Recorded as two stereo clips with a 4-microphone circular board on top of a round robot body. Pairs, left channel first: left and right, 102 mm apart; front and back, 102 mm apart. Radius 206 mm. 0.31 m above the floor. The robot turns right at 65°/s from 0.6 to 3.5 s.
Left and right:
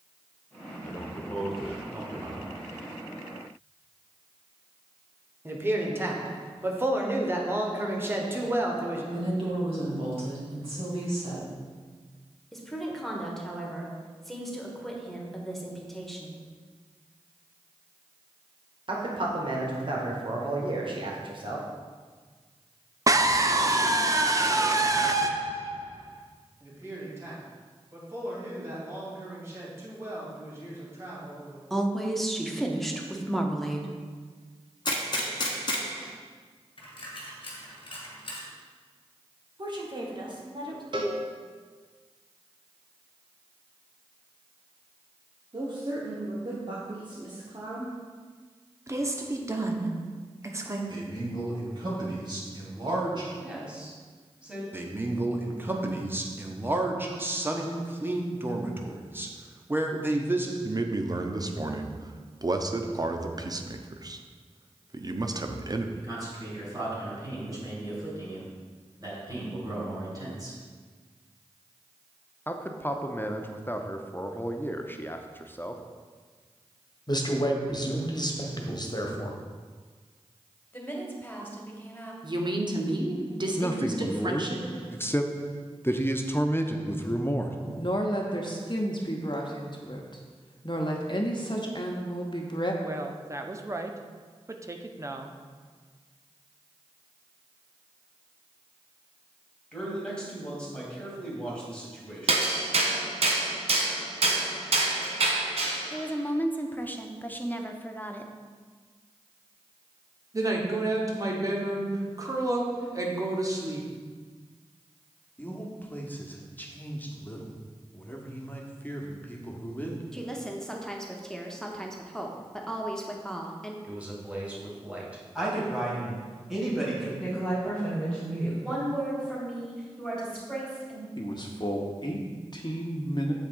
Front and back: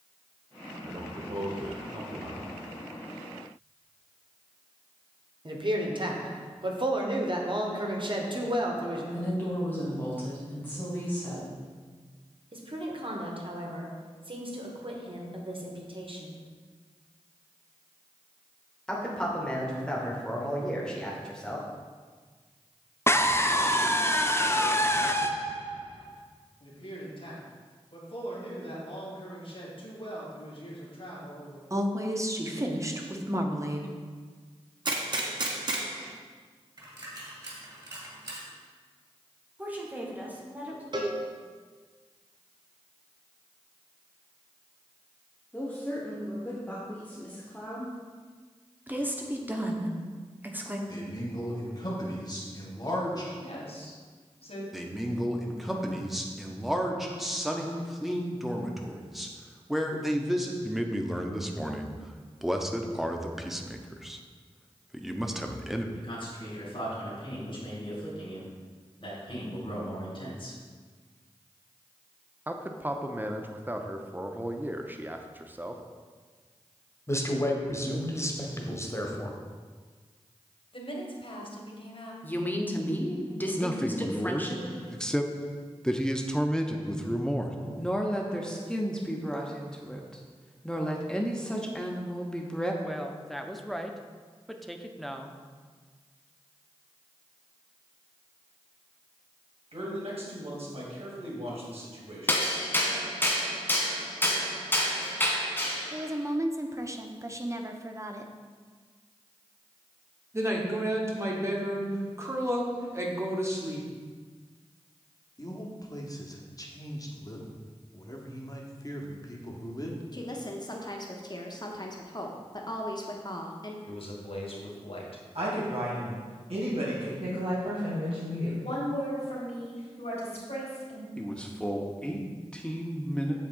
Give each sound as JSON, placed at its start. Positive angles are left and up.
{"t": 0.8, "sound": "a man speaking", "azimuth_deg": 130, "distance_m": 1.3}
{"t": 5.5, "sound": "a man speaking", "azimuth_deg": -155, "distance_m": 1.6}
{"t": 9.1, "sound": "a woman speaking", "azimuth_deg": -70, "distance_m": 4.0}
{"t": 12.5, "sound": "a woman speaking", "azimuth_deg": 180, "distance_m": 1.9}
{"t": 18.9, "sound": "a man speaking", "azimuth_deg": -80, "distance_m": 2.0}
{"t": 23.1, "sound": "a scream", "azimuth_deg": -55, "distance_m": 1.1}
{"t": 26.6, "sound": "a man speaking", "azimuth_deg": -25, "distance_m": 3.0}
{"t": 31.7, "sound": "a woman speaking", "azimuth_deg": 175, "distance_m": 1.3}
{"t": 34.9, "sound": "a gunshot", "azimuth_deg": 135, "distance_m": 1.3}
{"t": 36.8, "sound": "a dropped coin", "azimuth_deg": 130, "distance_m": 1.9}
{"t": 39.6, "sound": "a woman speaking", "azimuth_deg": -110, "distance_m": 2.0}
{"t": 40.9, "sound": "a cowbell", "azimuth_deg": -130, "distance_m": 1.0}
{"t": 45.5, "sound": "a woman speaking", "azimuth_deg": -70, "distance_m": 1.6}
{"t": 48.9, "sound": "a woman speaking", "azimuth_deg": -120, "distance_m": 1.5}
{"t": 50.9, "sound": "a man speaking", "azimuth_deg": -50, "distance_m": 3.0}
{"t": 53.4, "sound": "a woman speaking", "azimuth_deg": -10, "distance_m": 2.5}
{"t": 54.7, "sound": "a man speaking", "azimuth_deg": -95, "distance_m": 1.4}
{"t": 60.6, "sound": "a man speaking", "azimuth_deg": -95, "distance_m": 1.0}
{"t": 66.0, "sound": "a man speaking", "azimuth_deg": -40, "distance_m": 3.5}
{"t": 72.5, "sound": "a man speaking", "azimuth_deg": 135, "distance_m": 0.9}
{"t": 77.1, "sound": "a man speaking", "azimuth_deg": 55, "distance_m": 1.5}
{"t": 80.7, "sound": "a woman speaking", "azimuth_deg": 20, "distance_m": 2.0}
{"t": 82.2, "sound": "a woman speaking", "azimuth_deg": -70, "distance_m": 1.5}
{"t": 83.6, "sound": "a man speaking", "azimuth_deg": 75, "distance_m": 0.9}
{"t": 87.8, "sound": "a woman speaking", "azimuth_deg": 80, "distance_m": 1.1}
{"t": 92.8, "sound": "a woman speaking", "azimuth_deg": -90, "distance_m": 1.0}
{"t": 99.7, "sound": "a man speaking", "azimuth_deg": 170, "distance_m": 3.0}
{"t": 102.3, "sound": "hammering", "azimuth_deg": -70, "distance_m": 1.5}
{"t": 105.9, "sound": "a woman speaking", "azimuth_deg": 150, "distance_m": 1.0}
{"t": 110.3, "sound": "a woman speaking", "azimuth_deg": -130, "distance_m": 1.9}
{"t": 115.4, "sound": "a man speaking", "azimuth_deg": 25, "distance_m": 1.7}
{"t": 120.1, "sound": "a woman speaking", "azimuth_deg": 10, "distance_m": 1.1}
{"t": 123.8, "sound": "a man speaking", "azimuth_deg": -15, "distance_m": 2.5}
{"t": 125.3, "sound": "a man speaking", "azimuth_deg": -175, "distance_m": 3.0}
{"t": 127.2, "sound": "a woman speaking", "azimuth_deg": 170, "distance_m": 2.0}
{"t": 128.6, "sound": "a woman speaking", "azimuth_deg": -5, "distance_m": 3.5}
{"t": 131.2, "sound": "a man speaking", "azimuth_deg": 80, "distance_m": 1.0}